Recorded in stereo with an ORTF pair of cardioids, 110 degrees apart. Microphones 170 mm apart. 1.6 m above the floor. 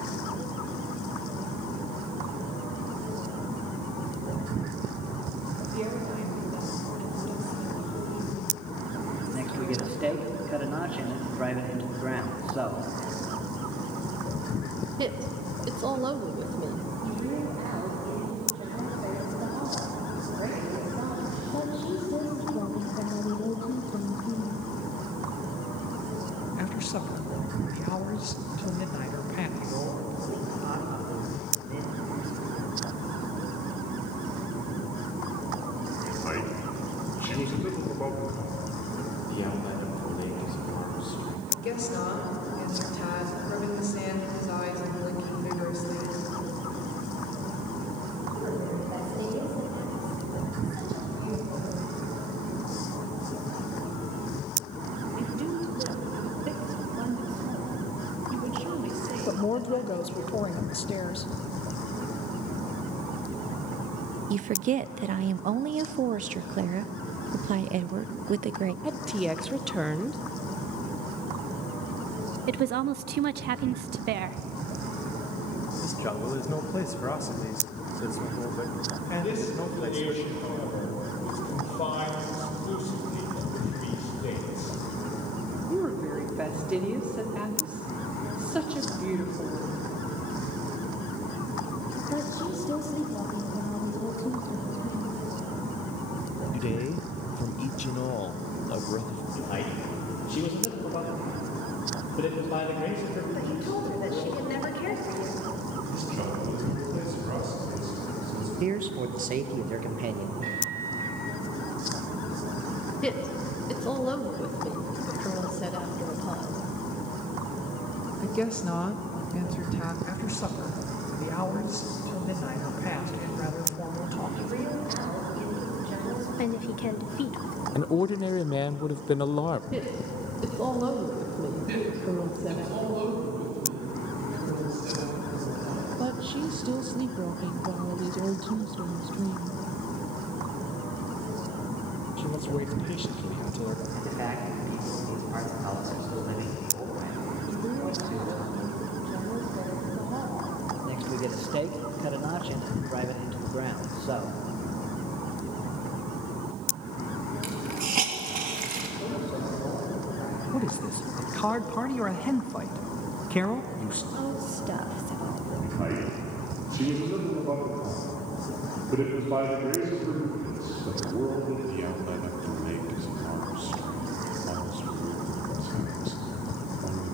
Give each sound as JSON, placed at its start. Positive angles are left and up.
{"t": 5.7, "sound": "a woman speaking", "azimuth_deg": -40, "distance_m": 6.0}
{"t": 9.3, "sound": "a man speaking", "azimuth_deg": -5, "distance_m": 4.0}
{"t": 15.0, "sound": "a woman speaking", "azimuth_deg": -25, "distance_m": 1.6}
{"t": 17.0, "sound": "a woman speaking", "azimuth_deg": -30, "distance_m": 5.0}
{"t": 21.5, "sound": "a woman speaking", "azimuth_deg": 35, "distance_m": 2.5}
{"t": 26.6, "sound": "a man speaking", "azimuth_deg": 60, "distance_m": 1.9}
{"t": 29.6, "sound": "a man speaking", "azimuth_deg": -55, "distance_m": 5.5}
{"t": 36.1, "sound": "a man speaking", "azimuth_deg": 10, "distance_m": 5.5}
{"t": 39.3, "sound": "a man speaking", "azimuth_deg": 25, "distance_m": 6.0}
{"t": 41.5, "sound": "a woman speaking", "azimuth_deg": 65, "distance_m": 7.0}
{"t": 48.3, "sound": "a woman speaking", "azimuth_deg": -20, "distance_m": 9.5}
{"t": 55.2, "sound": "a woman speaking", "azimuth_deg": -45, "distance_m": 3.5}
{"t": 59.3, "sound": "a woman speaking", "azimuth_deg": 30, "distance_m": 1.3}
{"t": 64.3, "sound": "a woman speaking", "azimuth_deg": -45, "distance_m": 0.8}
{"t": 68.8, "sound": "a woman speaking", "azimuth_deg": 0, "distance_m": 1.2}
{"t": 72.5, "sound": "a woman speaking", "azimuth_deg": -65, "distance_m": 0.7}
{"t": 75.8, "sound": "a man speaking", "azimuth_deg": 15, "distance_m": 2.0}
{"t": 79.2, "sound": "a man speaking", "azimuth_deg": 40, "distance_m": 8.0}
{"t": 85.7, "sound": "a woman speaking", "azimuth_deg": -5, "distance_m": 3.5}
{"t": 92.1, "sound": "a woman speaking", "azimuth_deg": 15, "distance_m": 3.5}
{"t": 96.5, "sound": "a man speaking", "azimuth_deg": 45, "distance_m": 0.7}
{"t": 99.3, "sound": "a man speaking", "azimuth_deg": 50, "distance_m": 3.5}
{"t": 103.3, "sound": "a woman speaking", "azimuth_deg": 65, "distance_m": 5.0}
{"t": 105.9, "sound": "a man speaking", "azimuth_deg": -60, "distance_m": 10.0}
{"t": 108.6, "sound": "a man speaking", "azimuth_deg": -50, "distance_m": 2.0}
{"t": 110.4, "sound": "a microwave", "azimuth_deg": -45, "distance_m": 9.0}
{"t": 113.0, "sound": "a woman speaking", "azimuth_deg": 5, "distance_m": 3.0}
{"t": 118.2, "sound": "a woman speaking", "azimuth_deg": 5, "distance_m": 1.8}
{"t": 120.0, "sound": "a man speaking", "azimuth_deg": 15, "distance_m": 3.5}
{"t": 124.3, "sound": "a woman speaking", "azimuth_deg": -45, "distance_m": 7.5}
{"t": 126.4, "sound": "a woman speaking", "azimuth_deg": 50, "distance_m": 1.1}
{"t": 127.8, "sound": "a man speaking", "azimuth_deg": 25, "distance_m": 0.6}
{"t": 129.7, "sound": "a woman speaking", "azimuth_deg": -5, "distance_m": 2.0}
{"t": 131.7, "sound": "a woman speaking", "azimuth_deg": -60, "distance_m": 9.5}
{"t": 136.0, "sound": "a woman speaking", "azimuth_deg": -30, "distance_m": 1.6}
{"t": 142.2, "sound": "a man speaking", "azimuth_deg": 30, "distance_m": 2.5}
{"t": 143.9, "sound": "a man speaking", "azimuth_deg": -15, "distance_m": 5.5}
{"t": 147.5, "sound": "a woman speaking", "azimuth_deg": -30, "distance_m": 3.0}
{"t": 150.8, "sound": "a man speaking", "azimuth_deg": -30, "distance_m": 2.0}
{"t": 157.4, "sound": "a hiss", "azimuth_deg": -50, "distance_m": 3.5}
{"t": 159.0, "sound": "a man speaking", "azimuth_deg": 20, "distance_m": 6.5}
{"t": 160.5, "sound": "a man speaking", "azimuth_deg": 10, "distance_m": 1.5}
{"t": 164.1, "sound": "a woman speaking", "azimuth_deg": -45, "distance_m": 3.0}
{"t": 165.6, "sound": "a man speaking", "azimuth_deg": -20, "distance_m": 4.5}
{"t": 171.7, "sound": "a man speaking", "azimuth_deg": -40, "distance_m": 4.0}